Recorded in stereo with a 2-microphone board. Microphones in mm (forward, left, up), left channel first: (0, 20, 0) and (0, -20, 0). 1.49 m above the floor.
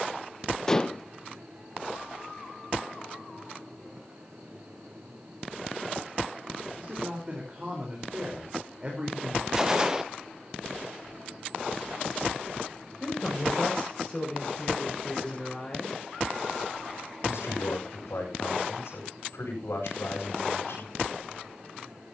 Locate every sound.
0.7 s dishes clattering: 15° left (ahead or behind), 0.6 m
6.8 s a man speaking: 25° right (ahead or behind), 4.5 m
9.5 s a gunshot: 15° right (ahead or behind), 0.5 m
13.0 s a man speaking: 20° left (ahead or behind), 6.5 m
17.2 s a man speaking: 90° left, 9 m